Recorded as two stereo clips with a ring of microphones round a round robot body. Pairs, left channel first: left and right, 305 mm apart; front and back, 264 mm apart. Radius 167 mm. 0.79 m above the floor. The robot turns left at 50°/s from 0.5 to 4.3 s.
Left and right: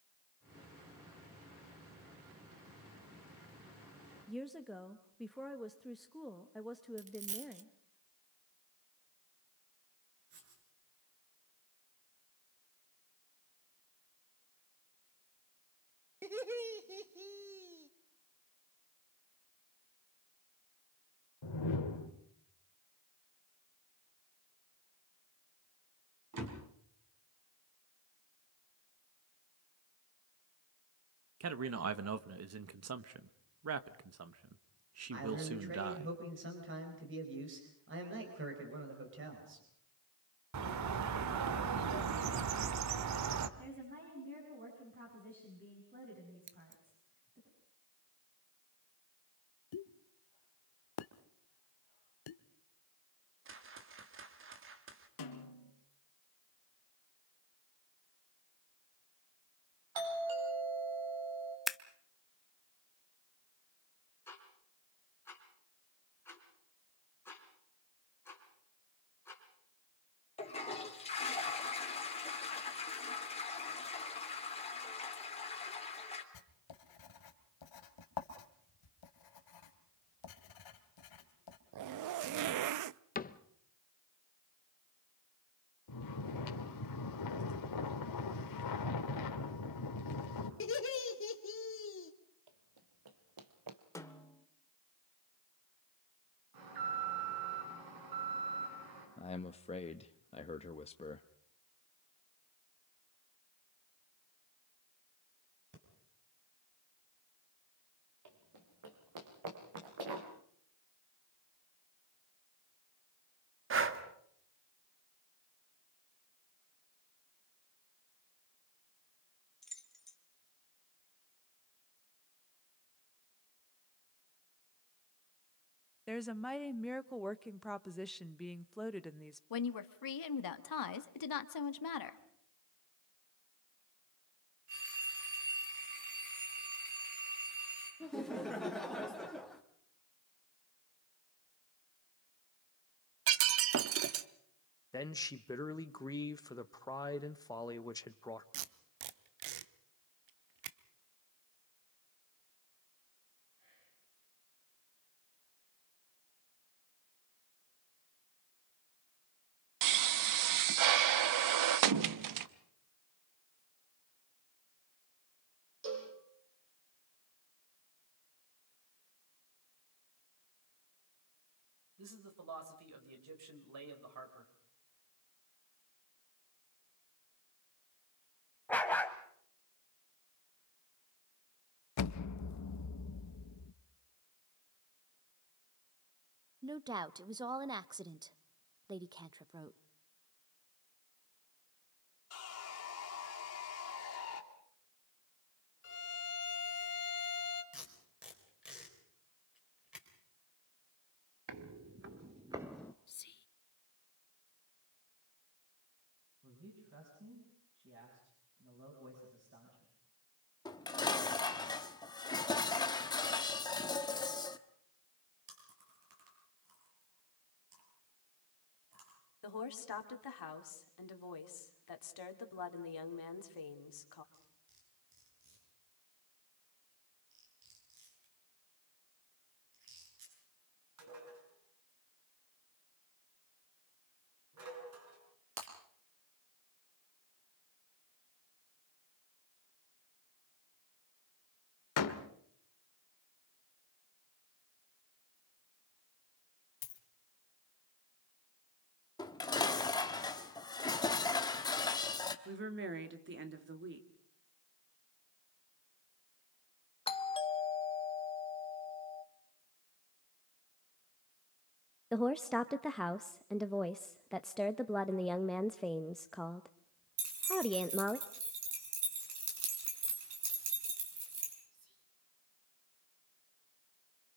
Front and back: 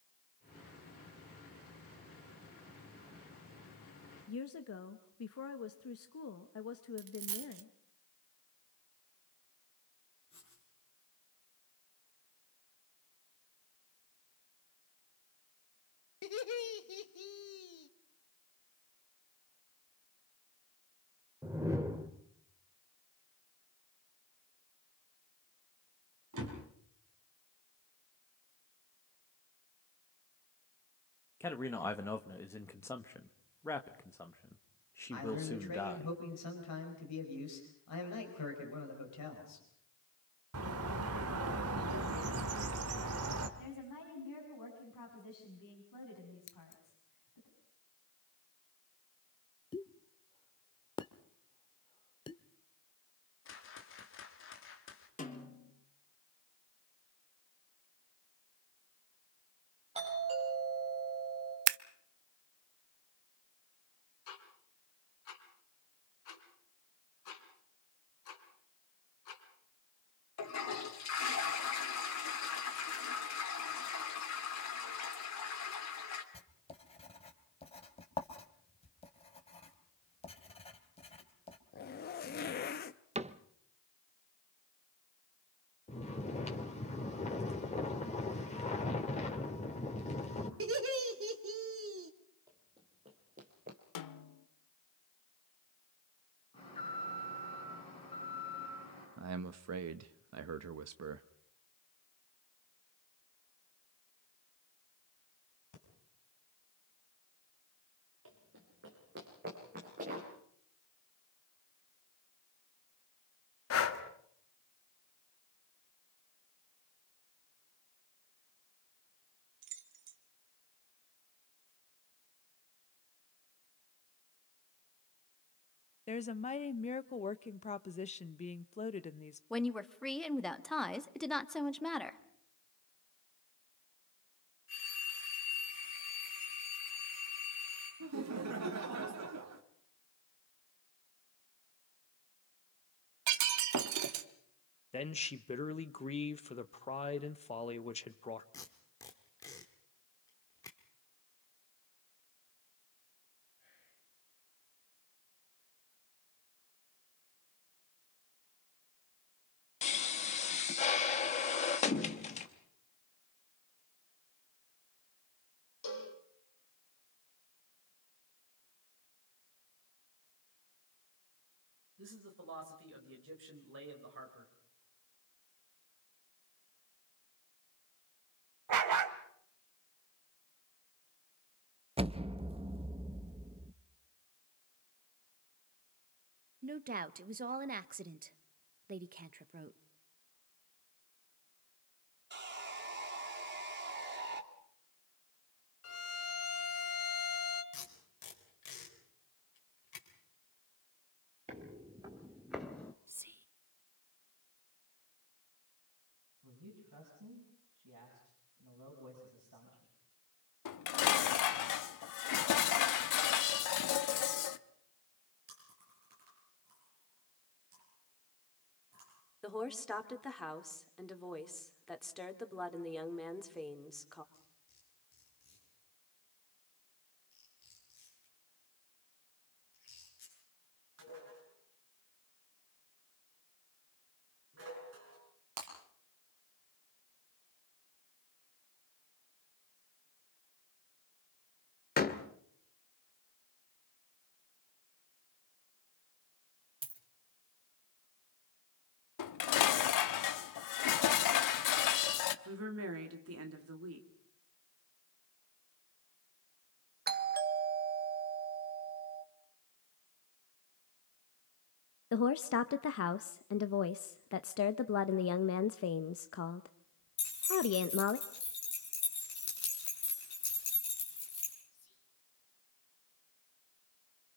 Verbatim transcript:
Years ago, before I was through school, I was to have been married. Katerina Ivanovna is in consumption, rapid consumption. She I will learned soon the trade, die. Hoping sometime to be of use. I am night clerk at one of the hotels. There's a mighty miracle working proposition being floated in these parts. I am afraid, I heard her whisper. There's a mighty miracle-working proposition being floated in these. When you were free and without ties, it did not so much matter. Then she bitterly grieved for the pride and folly which had brought her. This is the philosophy of the Egyptian Lay of the Harper. No doubt it was all an accident, Lady Cantrip wrote. Will you trust me? She asked, in a low voice of astonishment. The horse stopped at the house, and a voice that stirred the blood in the young man's veins called. We were married at the end of the week. The horse stopped at the house, and a voice that stirred the blood in the young man's veins called, "Howdy, Aunt Molly."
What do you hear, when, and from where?
4.3 s a woman speaking: straight ahead, 1.3 m
7.0 s a dropped coin: 160° right, 1.1 m
10.3 s writing: 75° right, 7 m
16.2 s laughter: 10° right, 1.4 m
21.4 s a whoosh: 100° left, 2 m
26.3 s a door slam: 130° right, 5 m
31.4 s a man speaking: 80° right, 1.3 m
35.1 s a man speaking: 35° right, 4.5 m
40.5 s a bird: 130° right, 1.0 m
43.6 s a woman speaking: 25° right, 6.5 m
46.5 s scissors: 40° right, 1.0 m
49.7 s a pop: 75° left, 0.8 m
53.5 s a whoosh: 40° right, 2.5 m
55.2 s a snare drum: 65° left, 3.5 m
60.0 s a doorbell: 110° right, 7.5 m
61.7 s scissors: straight behind, 0.6 m
64.3 s ticking: 5° left, 4 m
70.4 s a toilet flushing: 20° left, 3.5 m
76.3 s writing: 70° left, 2 m
81.7 s a zipper: 60° right, 0.5 m
83.2 s a cupboard door: 130° left, 0.9 m
85.9 s snoring: 65° left, 3 m
90.6 s laughter: 140° left, 2 m
92.5 s running footsteps: 100° right, 2 m; by 93.8 s 120° right, 1.6 m
94.0 s a snare drum: 10° left, 1.2 m
96.5 s an alarm: 75° right, 8 m
99.2 s a man speaking: 160° left, 0.7 m
105.7 s breathing: 30° right, 5 m
108.2 s running footsteps: 130° right, 5 m; by 110.3 s 110° right, 4.5 m
113.7 s breathing: 40° right, 1.6 m
119.6 s keys jangling: straight behind, 1.2 m
126.1 s a woman speaking: straight ahead, 0.7 m
129.5 s a woman speaking: 90° left, 1.6 m
134.7 s a phone ringing: 55° right, 8.5 m
138.0 s laughter: straight behind, 1.9 m
143.3 s breaking glass: 140° right, 0.7 m
144.9 s a man speaking: 25° left, 1.0 m
148.5 s tape being pulled: 80° right, 0.9 m
153.6 s whispering: 65° right, 8.5 m
159.8 s a pop: 65° right, 0.8 m
165.8 s a cowbell: 35° right, 7.5 m
172.0 s a man speaking: 130° right, 4 m
178.7 s a dog barking: 175° left, 1.0 m
182.0 s an explosion: 110° left, 0.9 m
186.6 s a woman speaking: 155° right, 0.7 m
192.3 s sawing: 130° left, 3 m
195.8 s a violin: 35° left, 2 m
197.7 s tape being pulled: 5° right, 4.5 m
201.5 s footsteps: 110° right, 1.0 m; by 202.9 s 50° left, 0.7 m
203.1 s whispering: 105° left, 0.7 m
206.4 s a man speaking: 145° right, 5.5 m
210.7 s dishes clattering: 10° left, 1.0 m
215.5 s chewing: 115° right, 6.5 m
219.4 s a woman speaking: 90° left, 2.5 m
224.3 s cutlery clinking: 60° right, 9 m
231.0 s dishes clattering: 125° right, 7 m
235.6 s breaking glass: 145° right, 4 m
242.0 s a door slam: 60° left, 1.9 m
246.8 s a dropped coin: 110° left, 2 m
249.2 s dishes clattering: 10° left, 1.0 m
252.4 s a woman speaking: 145° right, 2 m
257.1 s a doorbell: 155° left, 1.2 m
262.1 s a woman speaking: straight ahead, 0.8 m
267.2 s keys jangling: 55° right, 7 m
271.7 s whispering: 45° right, 6 m